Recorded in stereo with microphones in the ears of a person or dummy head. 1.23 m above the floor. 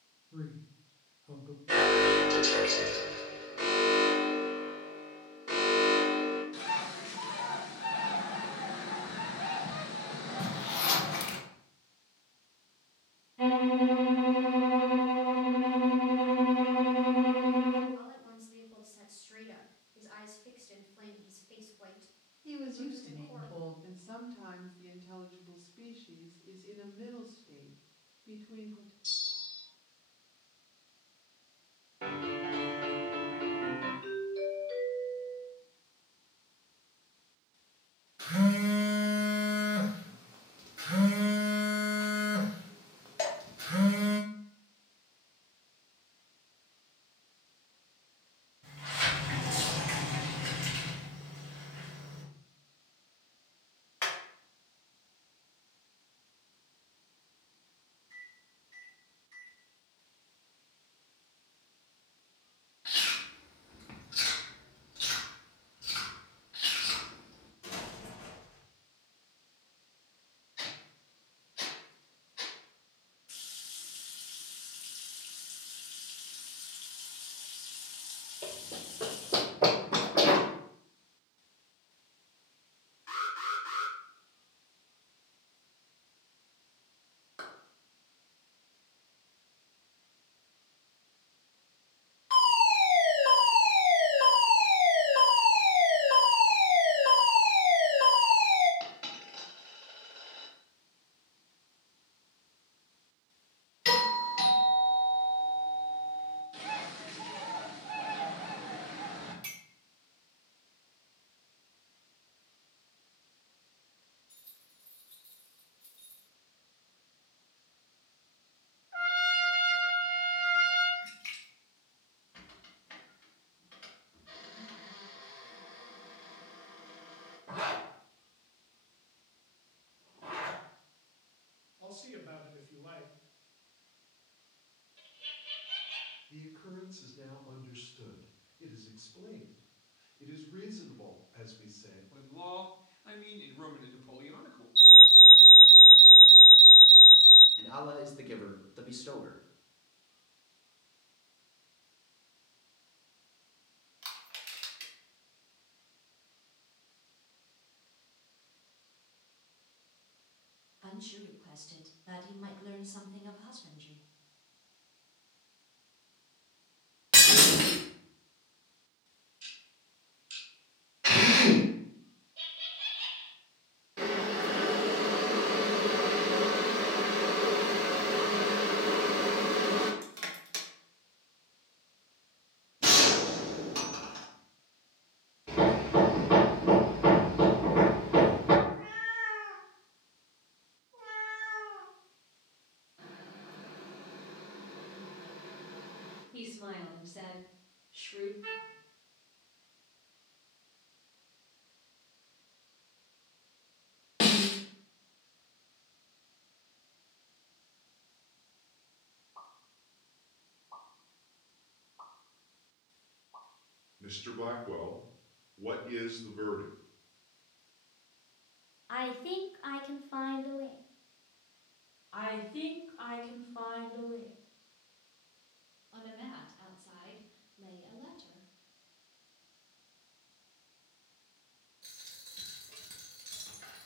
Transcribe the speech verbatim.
once Leopold sat straight up, his eyes fixed and inflamed, his face white. He was used to being told that sometimes the intelligible species is in a middle state between... I'll see about it if you like. The occurrence is now understood. It is explained. It is reasonable, as we say. With law, I mean in Roman and Napoleonical. And Allah is the giver, the bestower. Anshu requested that he might learn something of husbandry. He smiled and said, "Shrewd." Mister Blackwell, what is the verdict? I think I can find a way. I think I can find a way. On a mat outside lay a letter.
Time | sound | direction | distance
0.3 | a man speaking | 10° right (ahead or behind) | 0.6 m
1.7 | an alarm | 40° right (ahead or behind) | 1.2 m
6.5 | a bird | 60° left (ahead or behind) | 1.1 m
10.4 | a zipper | 60° left (ahead or behind) | 0.6 m
13.4 | a violin | 5° left (ahead or behind) | 1.5 m
17.9 | a woman speaking | centre (ahead or behind) | 1.4 m
22.4 | a woman speaking | 40° right (ahead or behind) | 1.8 m
23.8 | a woman speaking | 15° right (ahead or behind) | 1.6 m
29.0 | a bell | 40° right (ahead or behind) | 1.3 m
32.0 | a piano | 45° right (ahead or behind) | 0.8 m
34.0 | a doorbell | 25° right (ahead or behind) | 1.2 m
38.2 | a phone buzzing | 25° right (ahead or behind) | 0.5 m
43.2 | dripping | 20° left (ahead or behind) | 0.5 m
48.6 | a sliding door | 60° right (ahead or behind) | 1.3 m
54.0 | hammering | 15° left (ahead or behind) | 0.9 m
58.1 | a microwave | 25° left (ahead or behind) | 1.6 m
62.9 | chewing | 15° left (ahead or behind) | 0.8 m
67.6 | an explosion | 35° left (ahead or behind) | 1.2 m
70.6 | a whoosh | 60° left (ahead or behind) | 0.7 m
73.3 | a running tap | 45° left (ahead or behind) | 0.6 m
78.4 | running footsteps | 30° right (ahead or behind) | 1.3 m
83.1 | an alarm | 15° left (ahead or behind) | 0.9 m
87.4 | a clap | 75° right (ahead or behind) | 0.9 m
92.3 | a fire alarm | 40° left (ahead or behind) | 1.5 m
98.8 | a dropped coin | 25° right (ahead or behind) | 0.8 m
103.8 | a doorbell | 45° left (ahead or behind) | 1.4 m
106.5 | a bird | 35° right (ahead or behind) | 0.9 m
109.4 | a clink | 35° right (ahead or behind) | 0.5 m
114.3 | keys jangling | 25° left (ahead or behind) | 1.6 m
118.9 | a trumpet | 60° right (ahead or behind) | 0.8 m
121.0 | a splash | 15° left (ahead or behind) | 0.5 m
122.3 | a squeak | 10° left (ahead or behind) | 1.0 m
127.5 | a zipper | 40° right (ahead or behind) | 0.9 m
131.8 | a man speaking | 65° right (ahead or behind) | 1.0 m
135.0 | laughter | 75° right (ahead or behind) | 1.3 m
136.3 | a man speaking | 15° right (ahead or behind) | 1.9 m
142.1 | a man speaking | 15° left (ahead or behind) | 0.6 m
144.8 | a fire alarm | 15° right (ahead or behind) | 1.0 m
147.6 | a man speaking | centre (ahead or behind) | 0.6 m
154.0 | crushing | 65° right (ahead or behind) | 0.9 m
160.8 | a woman speaking | 65° right (ahead or behind) | 1.5 m
167.1 | breaking glass | 30° right (ahead or behind) | 0.8 m
169.4 | ticking | 45° right (ahead or behind) | 0.8 m
171.0 | a drill | 70° right (ahead or behind) | 1.2 m
172.4 | laughter | 55° right (ahead or behind) | 0.6 m
174.0 | boiling | 45° right (ahead or behind) | 1.0 m
180.0 | crushing | 60° right (ahead or behind) | 0.6 m
182.8 | a gunshot | 45° right (ahead or behind) | 1.1 m
185.5 | hammering | 10° right (ahead or behind) | 1.6 m
188.7 | a cat meowing | 50° right (ahead or behind) | 0.8 m
193.0 | boiling | 15° right (ahead or behind) | 1.1 m
196.3 | a woman speaking | 10° right (ahead or behind) | 0.8 m
198.4 | a trumpet | 20° right (ahead or behind) | 0.5 m
204.2 | a snare drum | 30° left (ahead or behind) | 0.5 m
209.3 | a pop | 15° right (ahead or behind) | 1.6 m
214.0 | a man speaking | 45° right (ahead or behind) | 0.8 m
218.9 | a woman speaking | 55° left (ahead or behind) | 0.5 m
222.1 | a woman speaking | 30° left (ahead or behind) | 1.5 m
225.9 | a woman speaking | 30° right (ahead or behind) | 0.8 m
231.8 | a dropped coin | 40° right (ahead or behind) | 0.7 m